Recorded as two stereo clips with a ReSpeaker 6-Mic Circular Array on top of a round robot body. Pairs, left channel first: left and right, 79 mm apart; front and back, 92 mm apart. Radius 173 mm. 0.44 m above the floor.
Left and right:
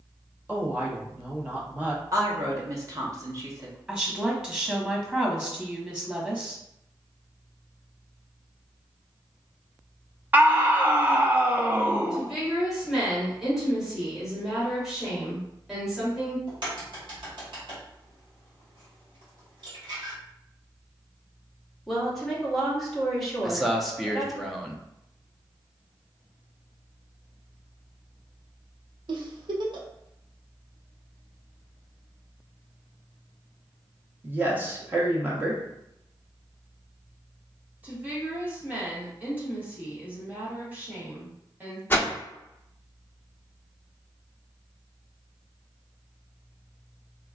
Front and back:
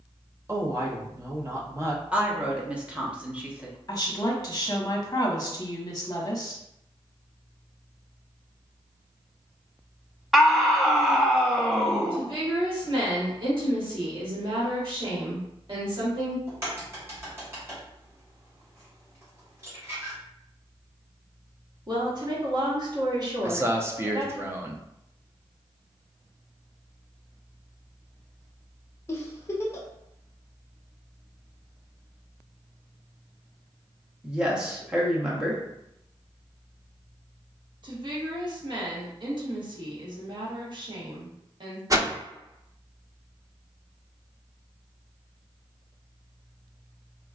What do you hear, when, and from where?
0.5 s a woman speaking: 140° right, 1.3 m
2.1 s a woman speaking: 105° right, 1.2 m
3.9 s a woman speaking: 20° right, 1.1 m
10.3 s a scream: 95° right, 0.7 m
12.1 s a woman speaking: 175° right, 1.8 m
16.5 s a crack: 115° right, 1.2 m
21.9 s a woman speaking: 175° left, 1.4 m
23.4 s a man speaking: 175° right, 0.8 m
29.1 s a giggle: 60° right, 0.6 m
34.2 s a man speaking: 110° right, 1.2 m
37.8 s a woman speaking: 155° right, 1.4 m
41.9 s a whoosh: 145° left, 1.1 m